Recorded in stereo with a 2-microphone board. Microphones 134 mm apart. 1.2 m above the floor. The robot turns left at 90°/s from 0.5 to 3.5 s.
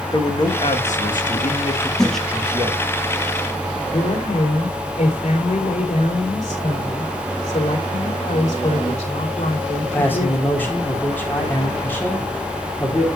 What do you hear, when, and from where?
0.1 s a man speaking: 150° left, 1.4 m; by 2.8 s 55° right, 1.4 m
2.0 s a snare drum: centre (ahead or behind), 1.2 m; by 2.2 s 15° left (ahead or behind), 1.2 m
3.9 s a woman speaking: 60° left (ahead or behind), 3.5 m
9.8 s a man speaking: 15° left (ahead or behind), 3 m